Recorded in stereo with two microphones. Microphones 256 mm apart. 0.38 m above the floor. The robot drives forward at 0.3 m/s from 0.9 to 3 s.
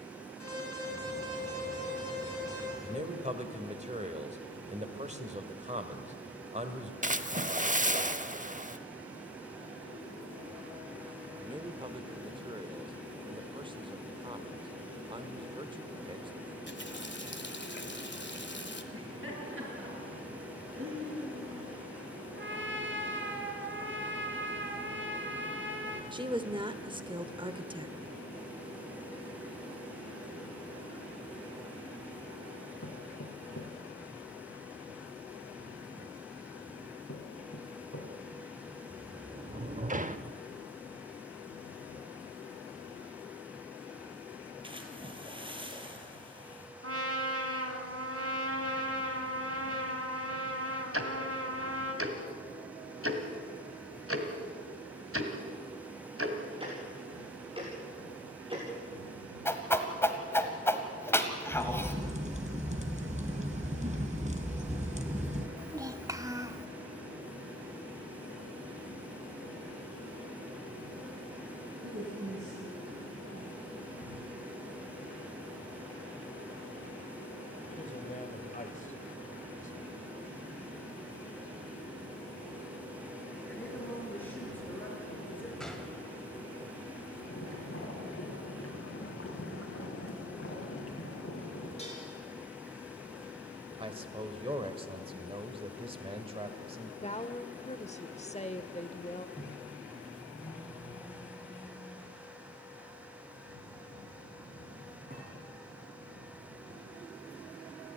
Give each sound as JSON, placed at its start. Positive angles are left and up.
{"t": 0.4, "sound": "an alarm", "side_deg": -65, "distance_m": 6.5}
{"t": 2.8, "sound": "a man speaking", "side_deg": -25, "distance_m": 1.5}
{"t": 7.0, "sound": "a splash", "side_deg": -30, "distance_m": 0.8}
{"t": 11.4, "sound": "a man speaking", "side_deg": -20, "distance_m": 0.8}
{"t": 16.7, "sound": "a running tap", "side_deg": 45, "distance_m": 1.5}
{"t": 18.9, "sound": "laughter", "side_deg": -55, "distance_m": 6.5}
{"t": 22.4, "sound": "a trumpet", "side_deg": -50, "distance_m": 1.8}
{"t": 26.1, "sound": "a woman speaking", "side_deg": -20, "distance_m": 0.9}
{"t": 32.8, "sound": "knocking", "side_deg": 65, "distance_m": 2.5}
{"t": 38.9, "sound": "a sliding door", "side_deg": -30, "distance_m": 0.6}
{"t": 44.6, "sound": "a splash", "side_deg": -20, "distance_m": 2.0}
{"t": 46.8, "sound": "a trumpet", "side_deg": -65, "distance_m": 2.0}
{"t": 50.9, "sound": "ticking", "side_deg": -55, "distance_m": 1.8}
{"t": 56.6, "sound": "ticking", "side_deg": -20, "distance_m": 5.5}
{"t": 59.5, "sound": "a whoosh", "side_deg": 10, "distance_m": 1.5}
{"t": 61.5, "sound": "a crack", "side_deg": -25, "distance_m": 1.8}
{"t": 65.6, "sound": "a child speaking", "side_deg": -15, "distance_m": 0.7}
{"t": 71.8, "sound": "a woman speaking", "side_deg": -45, "distance_m": 5.0}
{"t": 77.7, "sound": "a man speaking", "side_deg": 30, "distance_m": 1.9}
{"t": 83.5, "sound": "a woman speaking", "side_deg": 5, "distance_m": 5.5}
{"t": 85.6, "sound": "a gunshot", "side_deg": 0, "distance_m": 1.9}
{"t": 87.2, "sound": "boiling", "side_deg": 60, "distance_m": 4.0}
{"t": 91.8, "sound": "dishes clattering", "side_deg": 25, "distance_m": 5.0}
{"t": 93.8, "sound": "a man speaking", "side_deg": -20, "distance_m": 1.4}
{"t": 97.0, "sound": "a woman speaking", "side_deg": 25, "distance_m": 0.9}
{"t": 99.4, "sound": "a microwave", "side_deg": 25, "distance_m": 3.0}
{"t": 105.1, "sound": "a thud", "side_deg": -35, "distance_m": 7.5}